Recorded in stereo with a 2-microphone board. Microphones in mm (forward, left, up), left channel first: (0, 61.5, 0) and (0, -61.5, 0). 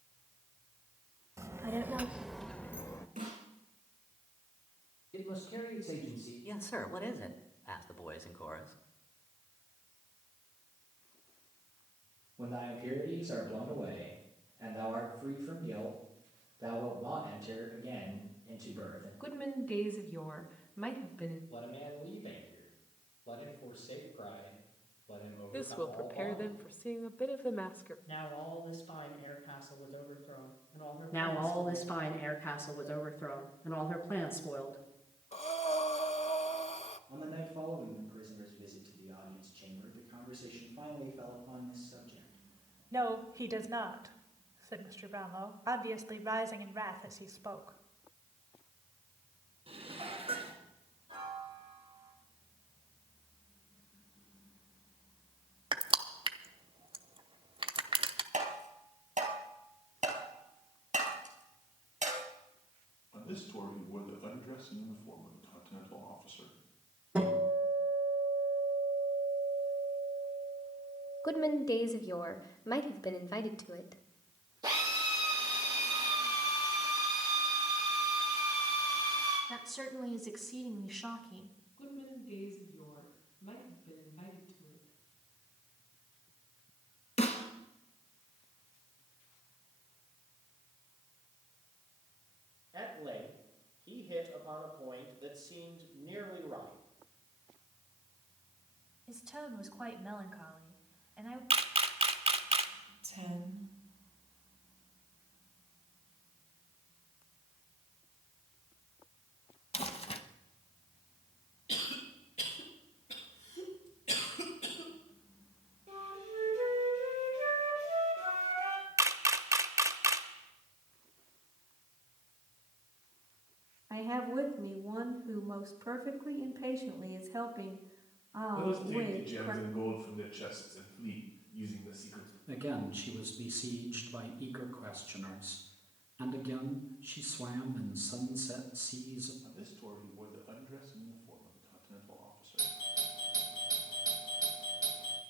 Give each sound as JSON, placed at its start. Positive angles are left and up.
{"t": 1.4, "sound": "a child speaking", "side_deg": -25, "distance_m": 1.0}
{"t": 3.2, "sound": "a snare drum", "side_deg": -80, "distance_m": 5.5}
{"t": 5.1, "sound": "a man speaking", "side_deg": 70, "distance_m": 4.0}
{"t": 6.4, "sound": "a man speaking", "side_deg": 20, "distance_m": 1.3}
{"t": 12.4, "sound": "a man speaking", "side_deg": -30, "distance_m": 7.0}
{"t": 19.2, "sound": "a woman speaking", "side_deg": 10, "distance_m": 2.5}
{"t": 21.5, "sound": "a man speaking", "side_deg": 85, "distance_m": 9.0}
{"t": 25.5, "sound": "a woman speaking", "side_deg": 15, "distance_m": 1.0}
{"t": 28.1, "sound": "a woman speaking", "side_deg": 75, "distance_m": 5.0}
{"t": 31.1, "sound": "a woman speaking", "side_deg": 20, "distance_m": 3.0}
{"t": 35.3, "sound": "breathing", "side_deg": 60, "distance_m": 0.6}
{"t": 37.1, "sound": "a man speaking", "side_deg": -45, "distance_m": 6.5}
{"t": 42.9, "sound": "a woman speaking", "side_deg": -25, "distance_m": 1.2}
{"t": 49.7, "sound": "dishes clattering", "side_deg": -50, "distance_m": 2.0}
{"t": 51.1, "sound": "a piano", "side_deg": -50, "distance_m": 6.5}
{"t": 55.7, "sound": "crushing", "side_deg": -45, "distance_m": 0.9}
{"t": 58.3, "sound": "tapping", "side_deg": -80, "distance_m": 3.0}
{"t": 63.1, "sound": "a man speaking", "side_deg": 50, "distance_m": 8.0}
{"t": 67.2, "sound": "a guitar", "side_deg": -10, "distance_m": 9.5}
{"t": 71.2, "sound": "a woman speaking", "side_deg": 30, "distance_m": 1.1}
{"t": 74.6, "sound": "a drill", "side_deg": -30, "distance_m": 8.5}
{"t": 79.5, "sound": "a woman speaking", "side_deg": 0, "distance_m": 2.5}
{"t": 81.8, "sound": "a woman speaking", "side_deg": 80, "distance_m": 8.0}
{"t": 87.2, "sound": "a snare drum", "side_deg": 65, "distance_m": 1.8}
{"t": 92.7, "sound": "a man speaking", "side_deg": -30, "distance_m": 6.0}
{"t": 99.1, "sound": "a woman speaking", "side_deg": -5, "distance_m": 2.5}
{"t": 101.5, "sound": "a camera shutter", "side_deg": -55, "distance_m": 0.9}
{"t": 103.0, "sound": "a woman speaking", "side_deg": -60, "distance_m": 2.5}
{"t": 109.7, "sound": "crumpling", "side_deg": 55, "distance_m": 1.2}
{"t": 111.7, "sound": "a cough", "side_deg": 65, "distance_m": 6.5}
{"t": 115.9, "sound": "a flute", "side_deg": -65, "distance_m": 5.5}
{"t": 119.0, "sound": "a camera shutter", "side_deg": -25, "distance_m": 0.9}
{"t": 123.9, "sound": "a woman speaking", "side_deg": -25, "distance_m": 3.0}
{"t": 128.6, "sound": "a man speaking", "side_deg": 45, "distance_m": 7.0}
{"t": 132.5, "sound": "a man speaking", "side_deg": -20, "distance_m": 4.5}
{"t": 139.4, "sound": "a man speaking", "side_deg": -25, "distance_m": 7.5}
{"t": 142.6, "sound": "a doorbell", "side_deg": -30, "distance_m": 9.0}